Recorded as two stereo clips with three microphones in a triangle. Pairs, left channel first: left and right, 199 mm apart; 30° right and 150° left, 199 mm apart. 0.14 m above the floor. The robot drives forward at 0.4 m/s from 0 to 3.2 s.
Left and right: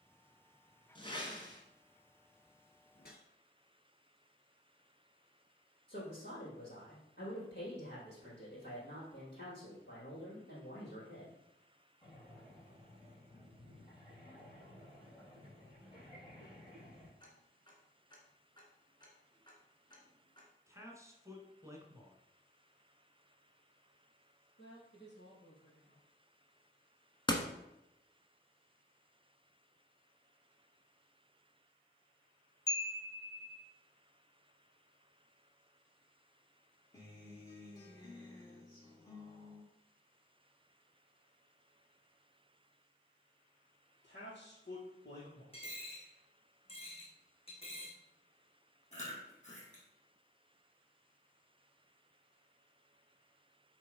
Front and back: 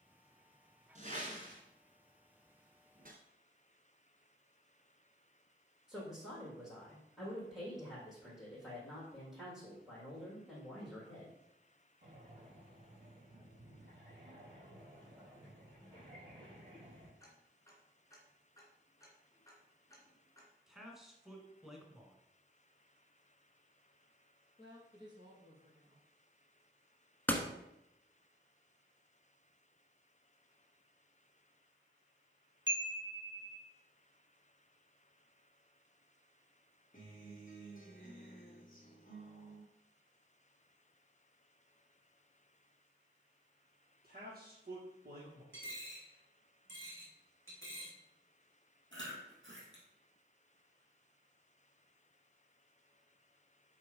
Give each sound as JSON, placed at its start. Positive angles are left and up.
{"t": 0.9, "sound": "a whoosh", "azimuth_deg": 135, "distance_m": 1.6}
{"t": 3.0, "sound": "a whoosh", "azimuth_deg": 115, "distance_m": 1.0}
{"t": 5.9, "sound": "a woman speaking", "azimuth_deg": 60, "distance_m": 4.5}
{"t": 12.0, "sound": "breathing", "azimuth_deg": 150, "distance_m": 4.0}
{"t": 17.2, "sound": "ticking", "azimuth_deg": 35, "distance_m": 2.0}
{"t": 20.7, "sound": "a man speaking", "azimuth_deg": -125, "distance_m": 1.6}
{"t": 24.6, "sound": "a woman speaking", "azimuth_deg": 85, "distance_m": 3.5}
{"t": 27.3, "sound": "a door slam", "azimuth_deg": 45, "distance_m": 1.0}
{"t": 32.7, "sound": "a chime", "azimuth_deg": 160, "distance_m": 0.9}
{"t": 36.9, "sound": "a guitar", "azimuth_deg": 20, "distance_m": 2.0}
{"t": 44.0, "sound": "a man speaking", "azimuth_deg": 115, "distance_m": 3.5}
{"t": 45.5, "sound": "a dropped coin", "azimuth_deg": 150, "distance_m": 2.5}
{"t": 48.9, "sound": "chewing", "azimuth_deg": 140, "distance_m": 3.0}